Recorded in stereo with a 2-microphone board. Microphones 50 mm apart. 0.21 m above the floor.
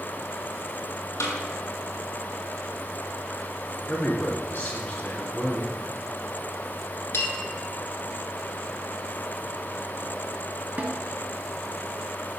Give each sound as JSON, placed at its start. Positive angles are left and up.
{"t": 1.2, "sound": "a snare drum", "side_deg": 70, "distance_m": 1.5}
{"t": 3.9, "sound": "a man speaking", "side_deg": 45, "distance_m": 2.5}
{"t": 7.1, "sound": "a bell", "side_deg": 65, "distance_m": 1.4}
{"t": 10.8, "sound": "a snare drum", "side_deg": -35, "distance_m": 0.7}